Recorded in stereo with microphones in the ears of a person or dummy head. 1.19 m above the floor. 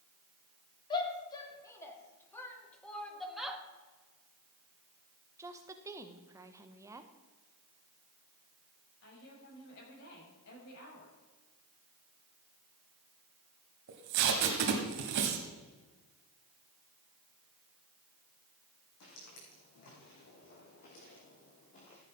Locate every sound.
0.9 s a shout: 25° left (ahead or behind), 2.5 m; by 3.6 s centre (ahead or behind), 1.8 m
5.4 s a woman speaking: 20° right (ahead or behind), 0.9 m
9.0 s a woman speaking: 70° left (ahead or behind), 6.5 m
13.9 s tape being pulled: 50° right (ahead or behind), 1.7 m
19.0 s footsteps: 60° left (ahead or behind), 5 m; by 22.0 s 30° left (ahead or behind), 3.5 m